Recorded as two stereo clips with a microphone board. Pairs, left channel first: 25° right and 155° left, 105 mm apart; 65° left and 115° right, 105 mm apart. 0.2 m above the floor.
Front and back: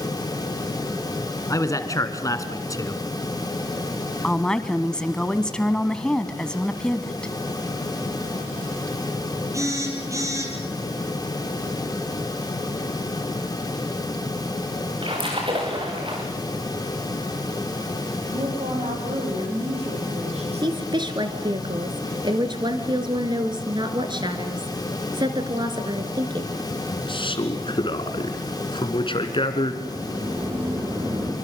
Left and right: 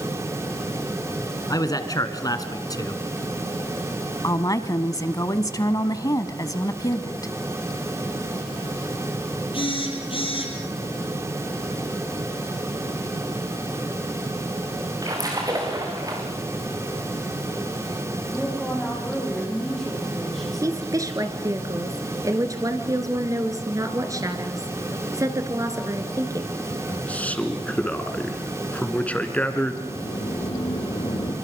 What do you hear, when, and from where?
1.5 s a man speaking: 25° left, 1.7 m
4.2 s a woman speaking: 55° left, 1.2 m
9.5 s a phone buzzing: 100° left, 4.5 m
15.0 s a splash: 165° right, 6 m
18.3 s a woman speaking: 155° left, 8 m
20.6 s a woman speaking: 165° right, 2.5 m
26.9 s a man speaking: 5° right, 2.5 m
29.9 s a sliding door: 100° left, 5.5 m